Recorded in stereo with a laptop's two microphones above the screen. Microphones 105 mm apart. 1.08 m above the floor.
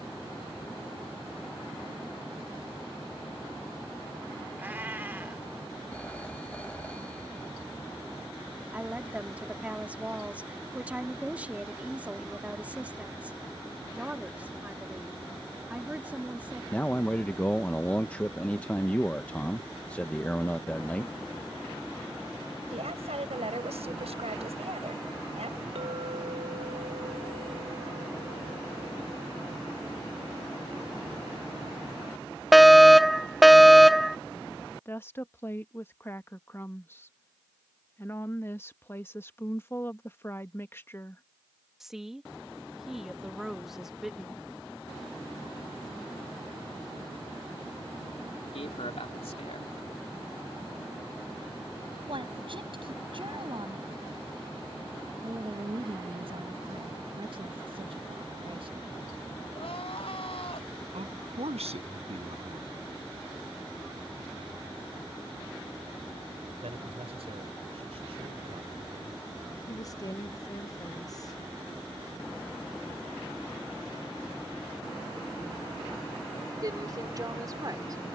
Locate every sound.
4.6 s a cat meowing: 20° right (ahead or behind)
5.9 s a phone ringing: 15° left (ahead or behind)
8.7 s a woman speaking: 15° right (ahead or behind)
13.9 s a woman speaking: 15° right (ahead or behind)
16.7 s a man speaking: 15° left (ahead or behind)
22.7 s a woman speaking: 85° right
25.8 s a clink: 70° right (ahead or behind)
32.5 s a fire alarm: centre (ahead or behind)
34.9 s a woman speaking: 25° left (ahead or behind)
41.8 s a woman speaking: 5° right (ahead or behind)
48.4 s a man speaking: 80° left
52.1 s a woman speaking: 55° right (ahead or behind)
55.2 s a woman speaking: 55° right (ahead or behind)
59.5 s crying: 70° left (ahead or behind)
60.9 s a man speaking: 90° right
66.6 s a man speaking: 80° right
69.7 s a woman speaking: 35° left (ahead or behind)
76.6 s a woman speaking: 35° right (ahead or behind)